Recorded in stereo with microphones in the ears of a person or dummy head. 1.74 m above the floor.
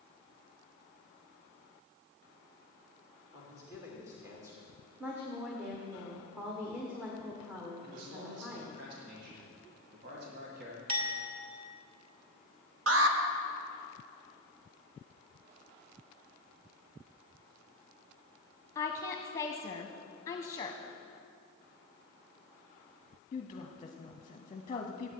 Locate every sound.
3.3 s a man speaking: 15° right (ahead or behind), 2.5 m
5.0 s a woman speaking: 5° right (ahead or behind), 1.4 m
7.8 s a man speaking: 60° right (ahead or behind), 2.0 m
10.9 s a clink: 40° right (ahead or behind), 1.1 m
12.9 s an alarm: 70° right (ahead or behind), 1.1 m
18.8 s a woman speaking: 15° left (ahead or behind), 1.0 m
23.3 s a woman speaking: 30° left (ahead or behind), 0.8 m